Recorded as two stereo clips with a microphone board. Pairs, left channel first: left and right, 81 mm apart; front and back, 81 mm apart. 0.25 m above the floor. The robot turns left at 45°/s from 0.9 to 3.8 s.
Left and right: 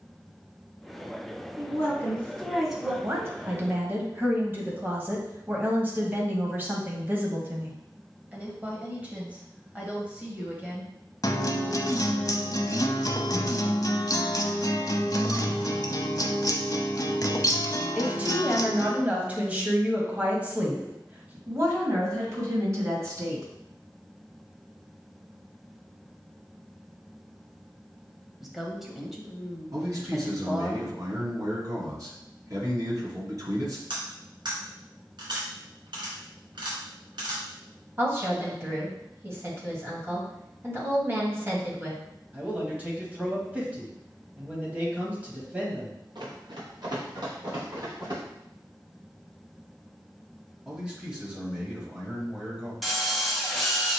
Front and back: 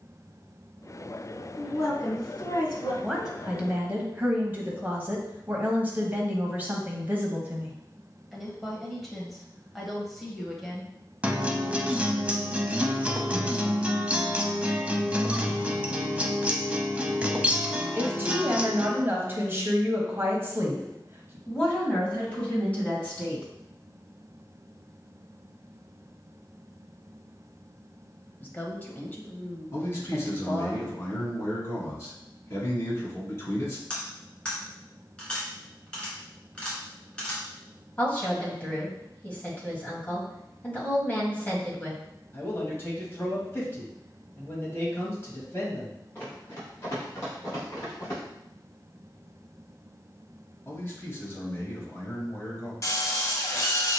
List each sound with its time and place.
1.6 s a woman speaking: 50° left, 1.8 m; by 2.9 s 15° right, 1.8 m
3.0 s a woman speaking: 95° right, 1.1 m; by 7.8 s 130° right, 1.1 m
8.3 s a woman speaking: 90° right, 1.2 m
11.2 s a guitar: 110° left, 0.6 m
17.9 s a woman speaking: 145° right, 1.1 m
21.5 s a woman speaking: 65° right, 2 m
28.4 s a woman speaking: 5° right, 1.0 m
29.7 s a man speaking: 50° right, 1.9 m
33.9 s cutlery clinking: 75° right, 2 m
38.0 s a woman speaking: 55° right, 1.8 m
42.3 s a man speaking: 35° right, 1.2 m
46.1 s running footsteps: 65° right, 2.5 m; by 48.2 s 50° right, 5 m
50.6 s a man speaking: 20° right, 1.6 m
52.8 s a drill: straight ahead, 1.0 m